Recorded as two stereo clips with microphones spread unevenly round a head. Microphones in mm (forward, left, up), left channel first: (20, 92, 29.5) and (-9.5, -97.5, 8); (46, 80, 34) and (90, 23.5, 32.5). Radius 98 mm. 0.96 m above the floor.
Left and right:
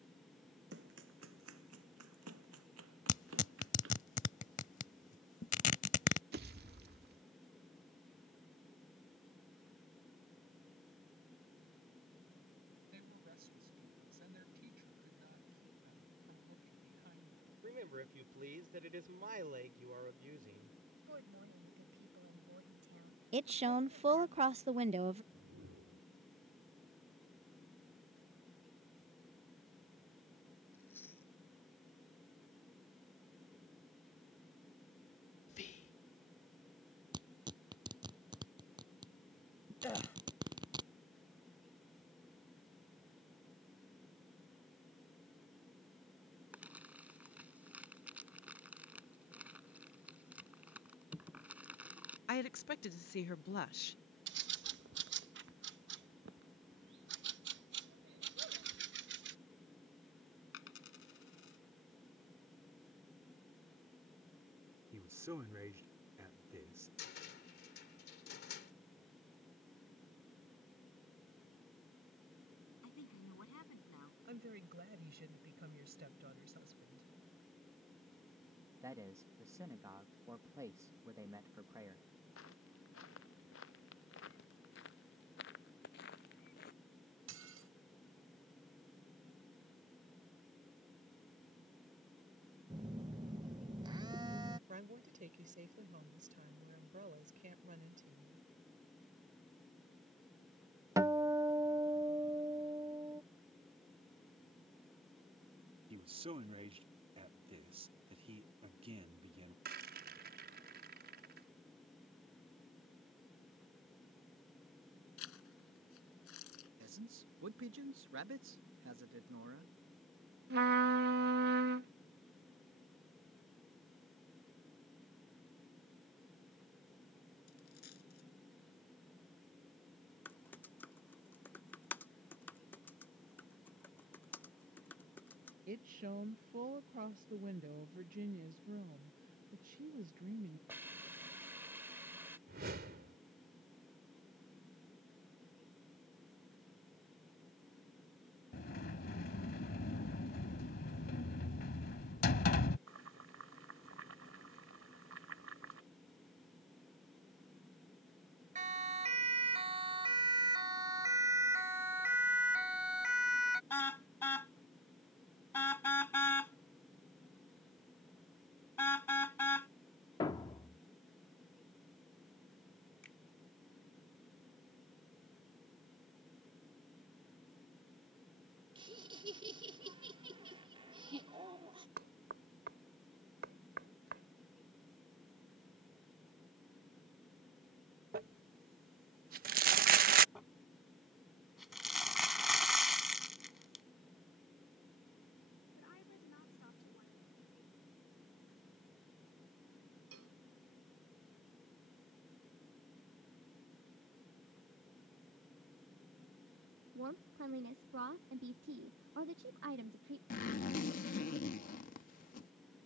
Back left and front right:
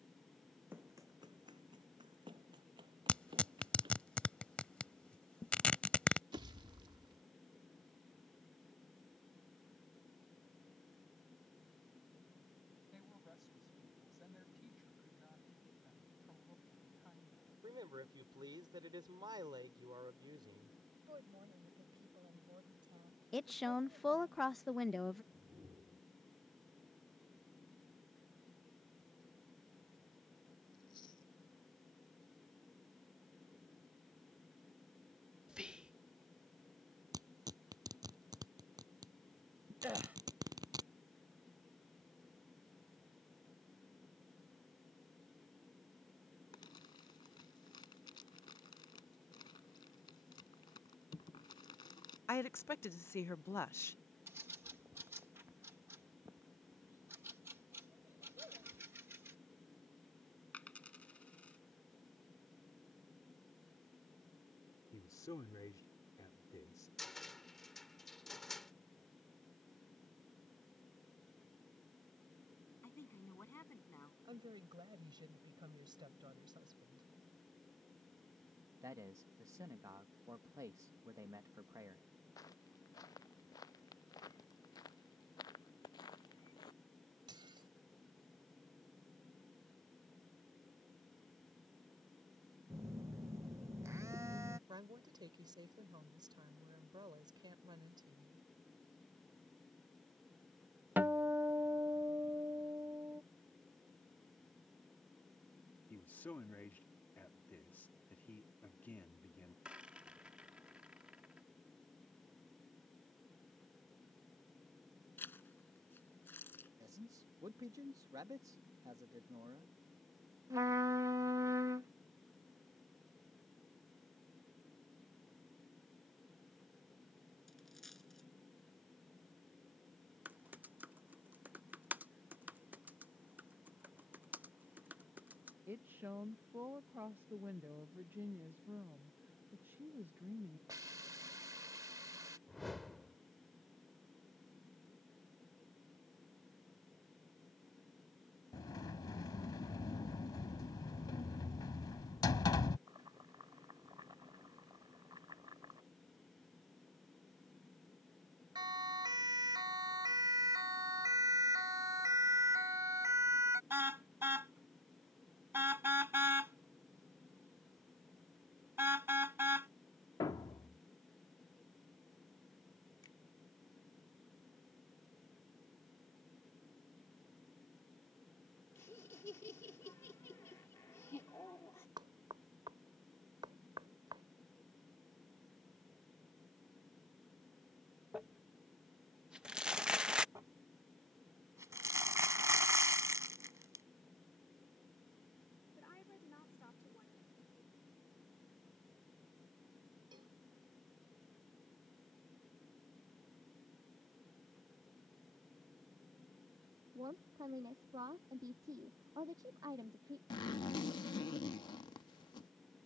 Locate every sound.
0.7 s running footsteps: 135° right; by 4.0 s 75° right
3.1 s tearing paper: 65° left
6.3 s a pop: 60° right
12.9 s a woman speaking: 140° right
17.6 s a man speaking: 55° right
21.1 s a woman speaking: 70° right
23.3 s a woman speaking: 140° right
25.3 s a whoosh: 105° right
30.7 s chewing: 160° left
35.5 s whispering: 25° left
37.1 s tearing paper: 30° right
39.8 s a gasp: 10° left
46.5 s crumpling: straight behind
52.3 s a woman speaking: 90° left
54.3 s a bird: 115° right
60.5 s a dropped coin: 60° left
64.9 s a man speaking: 175° right
67.0 s a cupboard door: 45° left
72.8 s a woman speaking: 75° left
74.2 s a woman speaking: 60° right
78.8 s a man speaking: 30° right
82.4 s footsteps: 100° left; by 86.7 s 120° left
87.3 s dishes clattering: 85° right
92.7 s a phone buzzing: 50° right
94.7 s a woman speaking: 50° right
101.0 s a guitar: 60° right
105.9 s a man speaking: 155° right
109.7 s a rattle: 130° right
115.2 s a zipper: 70° left
116.8 s a man speaking: 100° right
120.5 s a trumpet: 90° right
127.5 s a dropped coin: 45° left
130.2 s typing on a keyboard: straight ahead
135.7 s a woman speaking: 105° right
140.7 s a hiss: 20° right
142.5 s a whoosh: 140° right
148.5 s a sliding door: 115° left
152.9 s boiling: 115° right
158.6 s a siren: 45° right; by 163.6 s 10° right
163.7 s a car horn: 5° left
170.2 s a thud: 140° left
173.0 s a finger snap: 165° left
178.8 s laughter: 165° right
182.0 s knocking: 60° right
188.1 s crumpling: 130° right
190.3 s crumpling: 10° right
195.8 s a woman speaking: 70° left
200.1 s a cowbell: 95° right
206.9 s a woman speaking: 90° right
210.3 s a zipper: 130° left